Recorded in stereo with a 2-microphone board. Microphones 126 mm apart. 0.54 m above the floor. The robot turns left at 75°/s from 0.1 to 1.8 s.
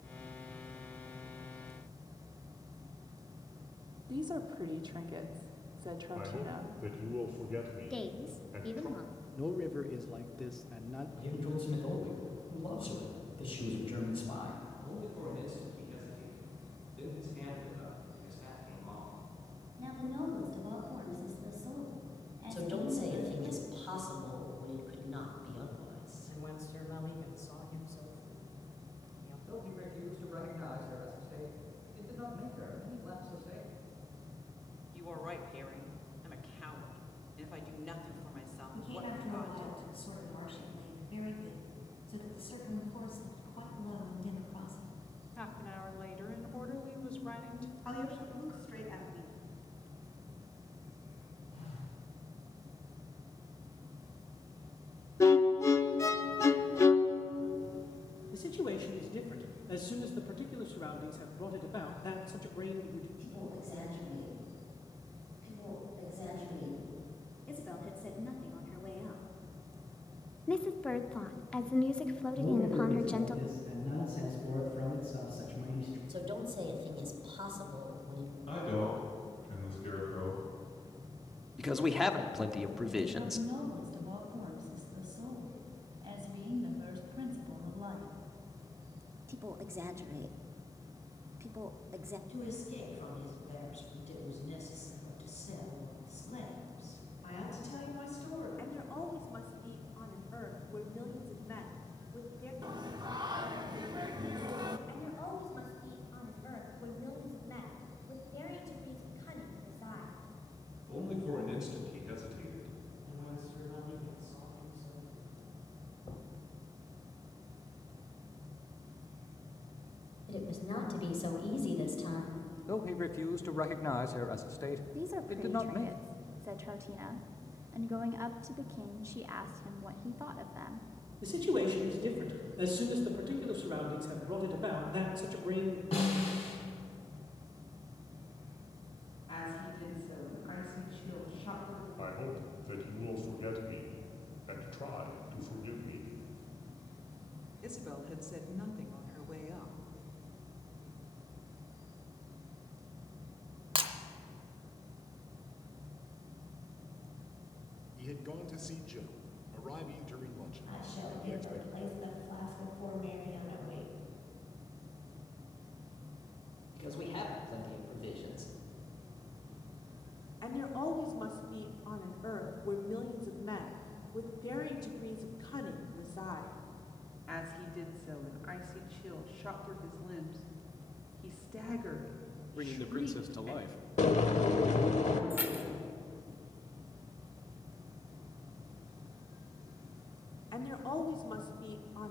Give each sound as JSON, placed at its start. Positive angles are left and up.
{"t": 4.1, "sound": "a woman speaking", "side_deg": -40, "distance_m": 0.8}
{"t": 6.2, "sound": "a man speaking", "side_deg": -15, "distance_m": 1.1}
{"t": 7.9, "sound": "a woman speaking", "side_deg": 5, "distance_m": 0.7}
{"t": 9.3, "sound": "a man speaking", "side_deg": 5, "distance_m": 0.8}
{"t": 11.2, "sound": "a man speaking", "side_deg": 50, "distance_m": 4.0}
{"t": 14.8, "sound": "a man speaking", "side_deg": 5, "distance_m": 4.5}
{"t": 19.8, "sound": "a woman speaking", "side_deg": -30, "distance_m": 3.5}
{"t": 22.5, "sound": "a woman speaking", "side_deg": 0, "distance_m": 3.5}
{"t": 26.3, "sound": "a man speaking", "side_deg": 25, "distance_m": 2.5}
{"t": 29.5, "sound": "a man speaking", "side_deg": -10, "distance_m": 5.0}
{"t": 34.9, "sound": "a woman speaking", "side_deg": 5, "distance_m": 1.8}
{"t": 38.7, "sound": "a woman speaking", "side_deg": 55, "distance_m": 3.0}
{"t": 45.4, "sound": "a woman speaking", "side_deg": 10, "distance_m": 1.2}
{"t": 47.9, "sound": "a woman speaking", "side_deg": 10, "distance_m": 3.5}
{"t": 51.5, "sound": "a phone buzzing", "side_deg": 65, "distance_m": 3.5}
{"t": 55.2, "sound": "a violin", "side_deg": 25, "distance_m": 0.6}
{"t": 58.3, "sound": "a man speaking", "side_deg": 35, "distance_m": 0.9}
{"t": 63.2, "sound": "a woman speaking", "side_deg": 20, "distance_m": 3.5}
{"t": 67.5, "sound": "a woman speaking", "side_deg": 10, "distance_m": 1.4}
{"t": 70.5, "sound": "a woman speaking", "side_deg": 10, "distance_m": 0.7}
{"t": 72.4, "sound": "a man speaking", "side_deg": 60, "distance_m": 5.0}
{"t": 76.1, "sound": "a woman speaking", "side_deg": -45, "distance_m": 1.6}
{"t": 78.5, "sound": "a man speaking", "side_deg": 55, "distance_m": 6.5}
{"t": 81.6, "sound": "a man speaking", "side_deg": -5, "distance_m": 0.8}
{"t": 83.1, "sound": "a woman speaking", "side_deg": -40, "distance_m": 3.0}
{"t": 89.3, "sound": "a woman speaking", "side_deg": -25, "distance_m": 0.7}
{"t": 92.3, "sound": "a woman speaking", "side_deg": 70, "distance_m": 4.0}
{"t": 97.2, "sound": "a woman speaking", "side_deg": 75, "distance_m": 5.0}
{"t": 98.6, "sound": "a woman speaking", "side_deg": 20, "distance_m": 1.5}
{"t": 102.6, "sound": "singing", "side_deg": -35, "distance_m": 0.7}
{"t": 104.9, "sound": "a woman speaking", "side_deg": 30, "distance_m": 3.0}
{"t": 110.9, "sound": "a man speaking", "side_deg": -5, "distance_m": 5.0}
{"t": 113.0, "sound": "a man speaking", "side_deg": -15, "distance_m": 5.5}
{"t": 116.1, "sound": "a thud", "side_deg": 45, "distance_m": 1.1}
{"t": 120.3, "sound": "a woman speaking", "side_deg": 50, "distance_m": 2.0}
{"t": 122.7, "sound": "a man speaking", "side_deg": 25, "distance_m": 0.7}
{"t": 124.9, "sound": "a woman speaking", "side_deg": -25, "distance_m": 0.7}
{"t": 131.2, "sound": "a man speaking", "side_deg": -35, "distance_m": 1.6}
{"t": 135.9, "sound": "a snare drum", "side_deg": 55, "distance_m": 5.5}
{"t": 139.3, "sound": "a woman speaking", "side_deg": 45, "distance_m": 3.5}
{"t": 142.0, "sound": "a man speaking", "side_deg": 50, "distance_m": 2.0}
{"t": 147.6, "sound": "a woman speaking", "side_deg": -10, "distance_m": 1.6}
{"t": 153.8, "sound": "breaking glass", "side_deg": -45, "distance_m": 0.7}
{"t": 158.0, "sound": "a man speaking", "side_deg": 5, "distance_m": 1.3}
{"t": 160.7, "sound": "a woman speaking", "side_deg": 70, "distance_m": 4.0}
{"t": 166.7, "sound": "a man speaking", "side_deg": 55, "distance_m": 1.8}
{"t": 170.4, "sound": "a woman speaking", "side_deg": 35, "distance_m": 1.1}
{"t": 177.3, "sound": "a woman speaking", "side_deg": 5, "distance_m": 1.1}
{"t": 182.6, "sound": "a man speaking", "side_deg": 30, "distance_m": 0.7}
{"t": 184.0, "sound": "boiling", "side_deg": 75, "distance_m": 0.9}
{"t": 185.3, "sound": "keys jangling", "side_deg": -15, "distance_m": 0.8}
{"t": 190.5, "sound": "a woman speaking", "side_deg": 40, "distance_m": 1.1}